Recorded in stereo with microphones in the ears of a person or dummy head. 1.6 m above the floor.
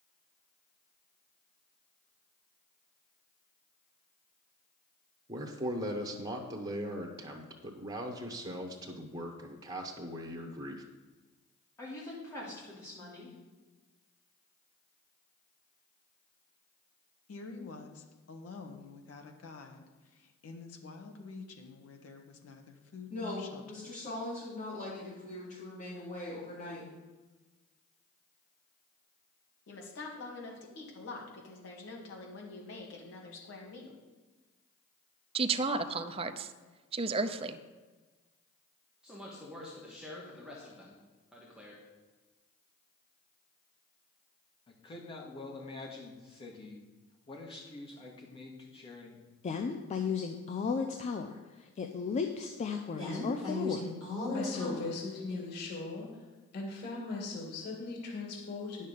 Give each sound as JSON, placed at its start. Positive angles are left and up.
{"t": 5.3, "sound": "a man speaking", "side_deg": -30, "distance_m": 1.0}
{"t": 11.8, "sound": "a woman speaking", "side_deg": 15, "distance_m": 3.0}
{"t": 17.3, "sound": "a woman speaking", "side_deg": 80, "distance_m": 1.3}
{"t": 23.1, "sound": "a woman speaking", "side_deg": 40, "distance_m": 4.0}
{"t": 29.7, "sound": "a woman speaking", "side_deg": 65, "distance_m": 2.0}
{"t": 35.4, "sound": "a woman speaking", "side_deg": -30, "distance_m": 0.6}
{"t": 39.0, "sound": "a man speaking", "side_deg": -5, "distance_m": 1.4}
{"t": 44.7, "sound": "a man speaking", "side_deg": 30, "distance_m": 1.7}
{"t": 49.4, "sound": "a woman speaking", "side_deg": 35, "distance_m": 0.6}
{"t": 53.0, "sound": "a woman speaking", "side_deg": 20, "distance_m": 5.5}
{"t": 54.3, "sound": "a woman speaking", "side_deg": 65, "distance_m": 2.0}